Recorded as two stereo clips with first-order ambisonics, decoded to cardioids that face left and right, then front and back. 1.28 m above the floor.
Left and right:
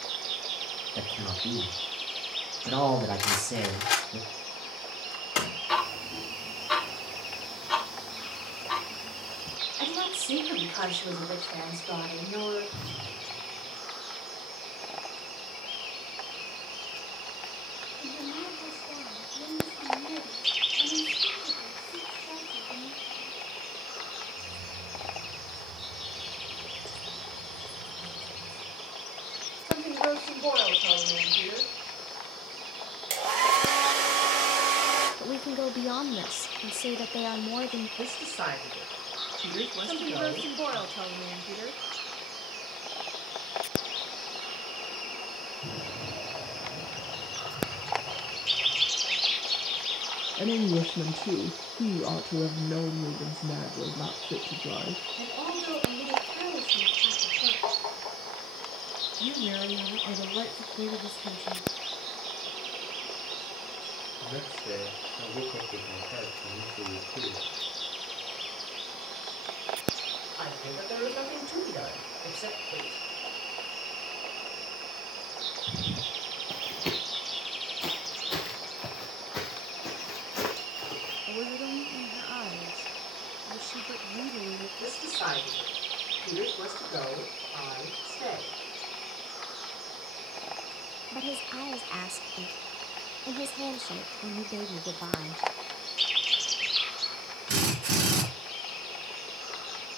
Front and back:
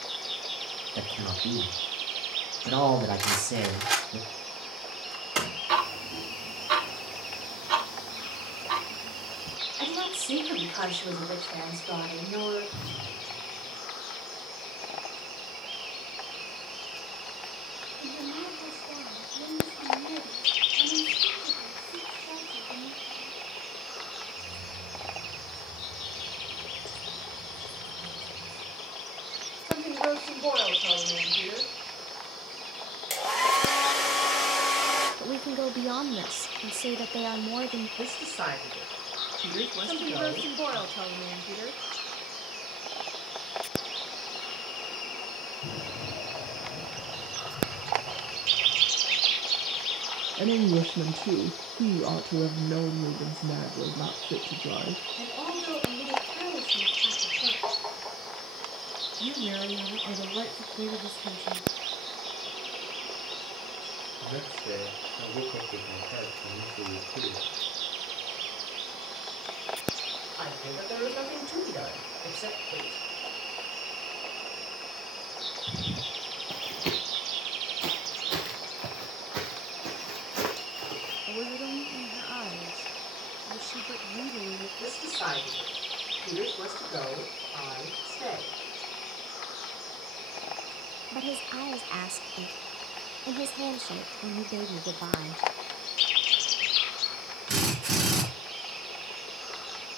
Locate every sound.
0.9 s a man speaking: 165° right, 2 m
3.2 s a rattle: 125° left, 3 m
5.7 s ticking: 170° left, 1.0 m
9.8 s a woman speaking: 140° right, 6.5 m
12.7 s an explosion: 175° right, 4 m
18.0 s a woman speaking: 175° left, 1.5 m
24.4 s keys jangling: 105° right, 5 m
29.6 s a woman speaking: 120° right, 5.5 m
33.1 s a hair dryer: 100° right, 2.5 m
35.2 s a woman speaking: 135° left, 0.6 m
38.0 s a woman speaking: 130° right, 2 m
39.8 s a woman speaking: 130° right, 1.0 m
45.6 s an explosion: 20° right, 2 m
50.4 s a woman speaking: 165° left, 0.7 m
55.2 s a woman speaking: 100° right, 2.5 m
57.6 s tapping: 95° left, 1.2 m
59.2 s a woman speaking: 115° left, 2 m
64.2 s a man speaking: 170° left, 2 m
70.4 s a woman speaking: 135° right, 6.5 m
75.7 s footsteps: 90° right, 1.3 m; by 81.2 s 160° left, 3.5 m
81.3 s a woman speaking: 105° right, 0.6 m
84.8 s a woman speaking: 105° right, 6.5 m
91.1 s a woman speaking: 170° right, 0.5 m
97.5 s a drill: 120° right, 5.5 m